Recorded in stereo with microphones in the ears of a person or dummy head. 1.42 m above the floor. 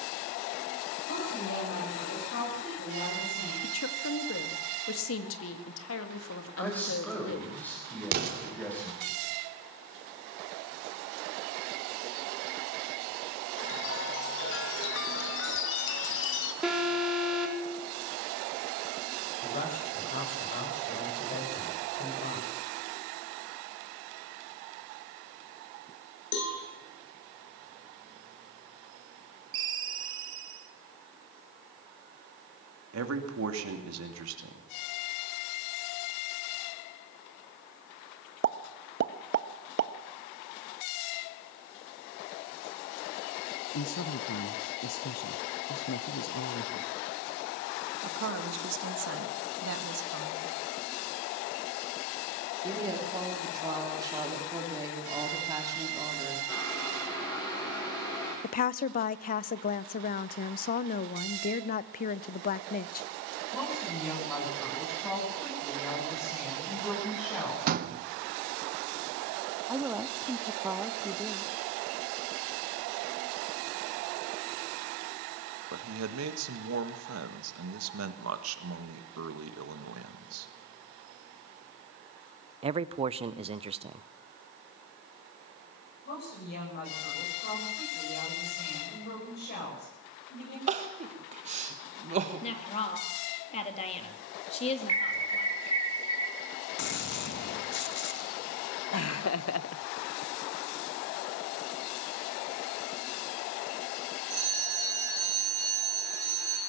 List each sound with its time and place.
1.1 s a woman speaking: 55° left (ahead or behind), 6 m; by 3.5 s 65° left (ahead or behind), 8 m
3.6 s a woman speaking: 80° left, 2 m
6.6 s a man speaking: 5° left (ahead or behind), 5.5 m
8.1 s an explosion: 50° right (ahead or behind), 3 m
13.6 s a chime: 70° left (ahead or behind), 1.9 m
16.6 s an alarm: centre (ahead or behind), 4 m
19.4 s a man speaking: 40° left (ahead or behind), 5.5 m
26.3 s a cowbell: 70° left (ahead or behind), 7 m
29.5 s a ringtone: 20° right (ahead or behind), 1.3 m
32.9 s a man speaking: 85° right, 2.5 m
38.4 s a pop: 60° right (ahead or behind), 1.1 m
43.7 s a man speaking: 80° left, 0.9 m
48.0 s a woman speaking: 80° right, 2.5 m
52.6 s a woman speaking: 15° right (ahead or behind), 3.5 m
56.5 s boiling: 20° left (ahead or behind), 8 m
58.4 s a woman speaking: 45° left (ahead or behind), 0.6 m
63.5 s a woman speaking: 15° left (ahead or behind), 8 m
67.7 s a door slam: 45° right (ahead or behind), 0.6 m
69.7 s a woman speaking: 15° right (ahead or behind), 0.5 m
75.7 s a man speaking: 85° right, 1.6 m
82.6 s a man speaking: 35° right (ahead or behind), 0.7 m
86.0 s a woman speaking: 55° left (ahead or behind), 8 m
90.7 s crying: 40° right (ahead or behind), 1.9 m
92.4 s a woman speaking: 40° left (ahead or behind), 2.5 m
94.9 s an alarm: 30° left (ahead or behind), 6 m
96.8 s a gunshot: 60° left (ahead or behind), 1.4 m
98.9 s laughter: 75° left (ahead or behind), 0.7 m
104.3 s a bell: 40° right (ahead or behind), 3.5 m